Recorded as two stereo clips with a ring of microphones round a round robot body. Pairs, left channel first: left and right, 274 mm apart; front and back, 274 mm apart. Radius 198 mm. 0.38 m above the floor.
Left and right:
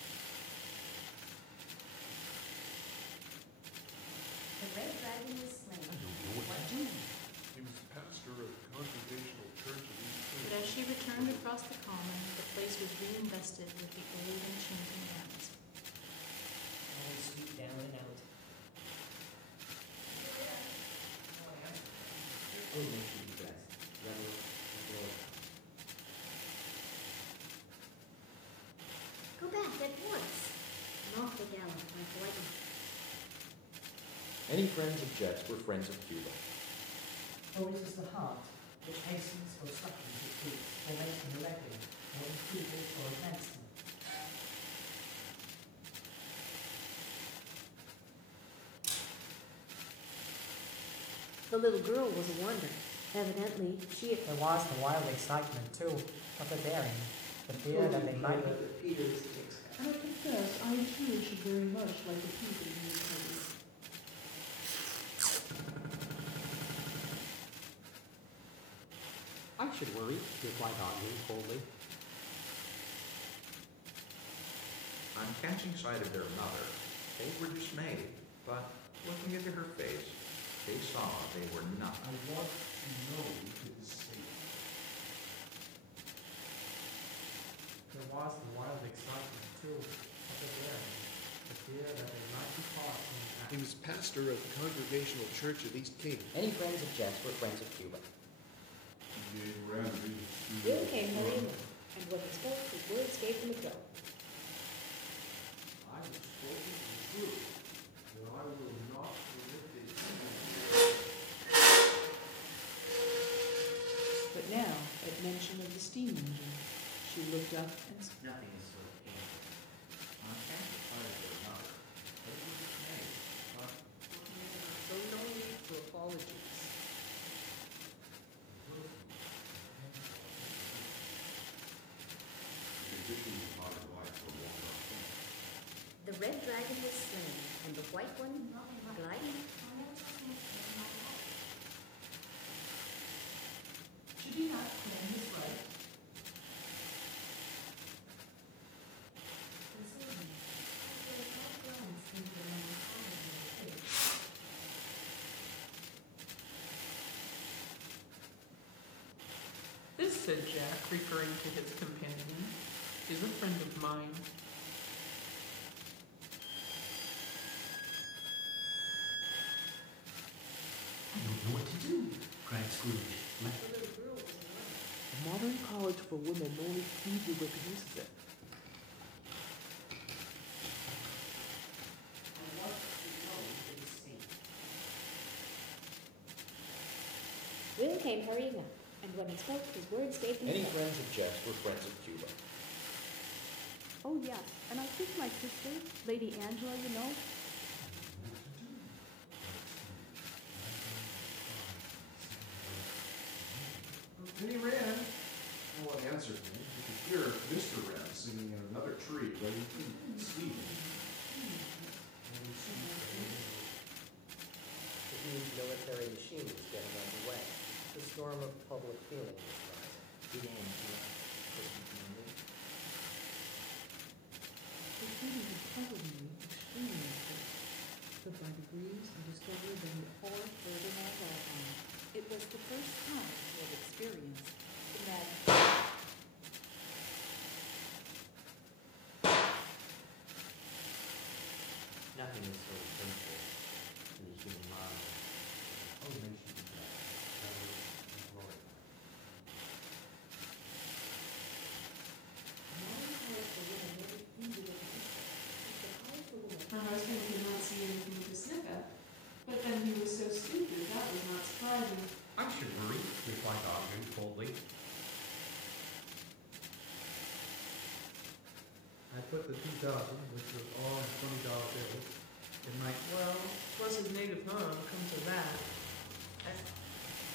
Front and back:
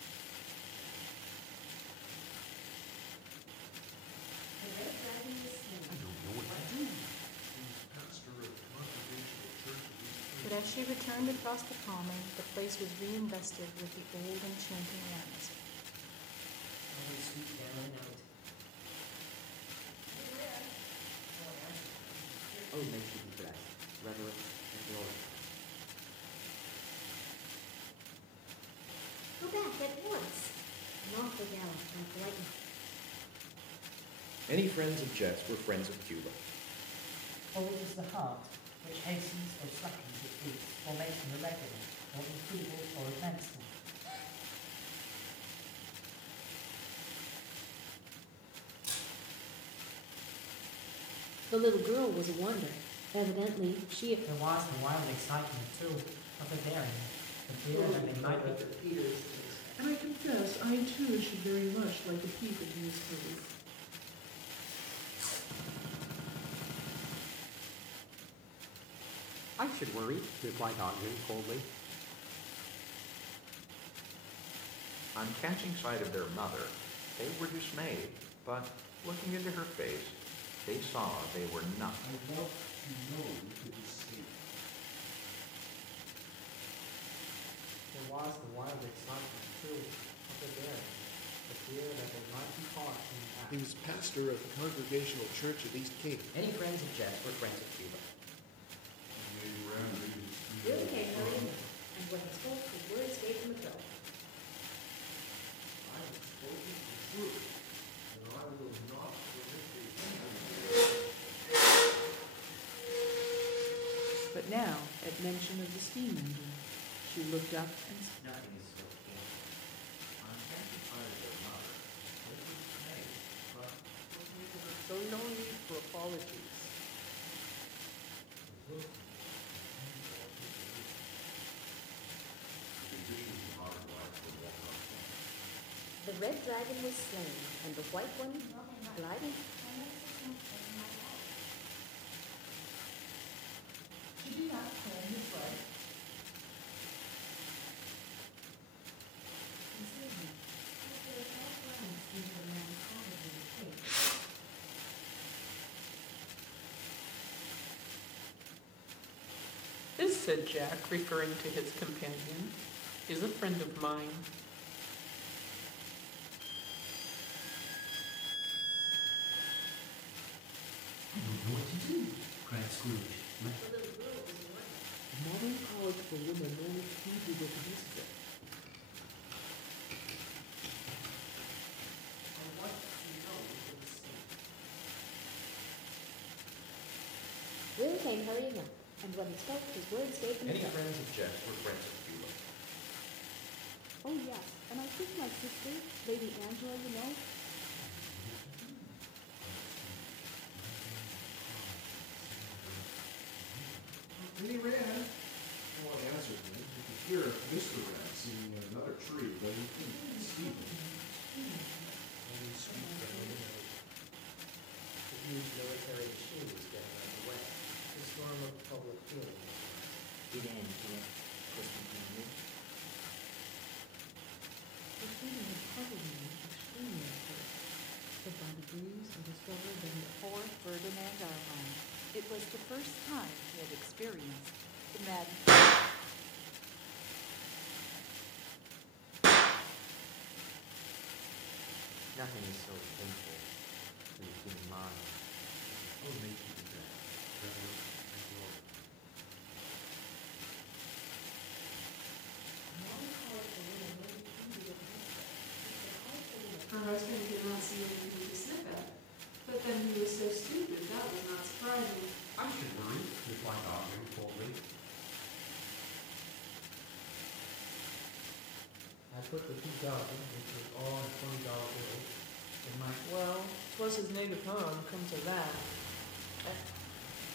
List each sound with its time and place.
4.6 s a woman speaking: 5° left, 4 m; by 6.9 s 10° right, 5 m
5.9 s a man speaking: 120° right, 0.8 m
7.5 s a man speaking: 10° right, 2.0 m
10.4 s a woman speaking: 75° left, 1.2 m
16.9 s a man speaking: 30° left, 2.5 m
20.1 s a man speaking: 90° right, 3 m
22.7 s a man speaking: 115° left, 1.6 m
29.4 s a woman speaking: 55° left, 1.7 m
34.5 s a man speaking: 150° left, 1.0 m
37.5 s a man speaking: 95° left, 4.5 m
44.0 s a gasp: 105° right, 1.2 m
48.8 s a camera shutter: 65° right, 3.5 m
51.5 s a woman speaking: 155° left, 0.8 m
54.3 s a man speaking: 10° right, 2 m
57.5 s a woman speaking: 30° left, 7 m
59.8 s a woman speaking: 160° left, 1.3 m
62.9 s tape being pulled: 60° right, 0.7 m
65.5 s a gunshot: 70° right, 1.8 m
69.6 s a man speaking: 120° left, 0.8 m
75.2 s a man speaking: 80° left, 1.8 m
82.0 s a man speaking: 15° right, 6.5 m
87.9 s a man speaking: 110° right, 1.3 m
93.5 s a man speaking: 50° left, 1.2 m
96.3 s a man speaking: 20° left, 1.5 m
99.2 s a man speaking: 30° right, 5.5 m
100.6 s a woman speaking: 30° right, 1.8 m
105.8 s a man speaking: 40° left, 4.5 m
110.0 s a squeak: 60° right, 2.5 m
114.3 s a woman speaking: 75° left, 1.0 m
118.2 s a man speaking: 35° right, 5 m
120.2 s a man speaking: 30° right, 4 m
124.8 s a woman speaking: 85° left, 1.5 m
128.5 s a man speaking: 105° right, 2.5 m
132.8 s a man speaking: 30° right, 6.5 m
136.0 s a woman speaking: 70° left, 1.6 m
138.4 s a woman speaking: 90° right, 3 m
144.2 s a woman speaking: 105° right, 1.8 m
149.7 s a woman speaking: 130° right, 2 m
153.8 s a whoosh: 85° left, 3 m
160.0 s a woman speaking: 90° left, 1.8 m
166.4 s a violin: 35° left, 6.5 m
171.1 s a man speaking: 5° right, 5 m
173.6 s a woman speaking: 135° right, 1.5 m
175.1 s a woman speaking: 5° left, 0.9 m
178.4 s typing on a keyboard: 145° right, 1.4 m
182.3 s a man speaking: 30° left, 4 m
187.8 s a woman speaking: 125° right, 0.8 m
190.4 s a man speaking: 30° right, 1.8 m
194.0 s a woman speaking: 15° right, 0.8 m
197.7 s a man speaking: 30° left, 7.5 m
204.4 s a man speaking: straight ahead, 5 m
209.7 s a woman speaking: 45° right, 5 m
212.2 s a man speaking: 140° left, 1.4 m
215.1 s a man speaking: 10° left, 1.8 m
220.3 s a man speaking: 135° left, 0.9 m
225.0 s a woman speaking: 90° right, 0.9 m
230.2 s a woman speaking: 85° left, 1.0 m
235.5 s a gunshot: 155° left, 0.5 m
242.1 s a man speaking: 120° left, 1.3 m
246.0 s a man speaking: 160° left, 1.8 m
252.7 s a woman speaking: 60° right, 1.9 m
256.7 s a woman speaking: 30° left, 4 m
262.4 s a man speaking: 50° right, 2.0 m
269.1 s a man speaking: 65° right, 1.6 m
273.0 s a woman speaking: 70° left, 2.5 m
275.5 s a bird: 85° left, 3 m